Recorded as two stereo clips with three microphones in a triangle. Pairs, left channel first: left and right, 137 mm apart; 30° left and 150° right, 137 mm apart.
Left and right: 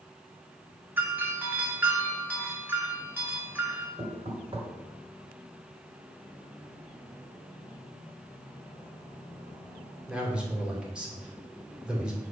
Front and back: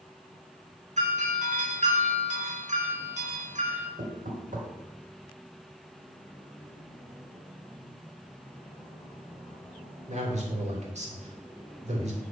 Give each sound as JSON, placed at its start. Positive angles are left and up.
{"t": 1.0, "sound": "a doorbell", "azimuth_deg": -165, "distance_m": 2.0}
{"t": 4.0, "sound": "knocking", "azimuth_deg": -140, "distance_m": 1.9}
{"t": 10.1, "sound": "a man speaking", "azimuth_deg": -175, "distance_m": 2.5}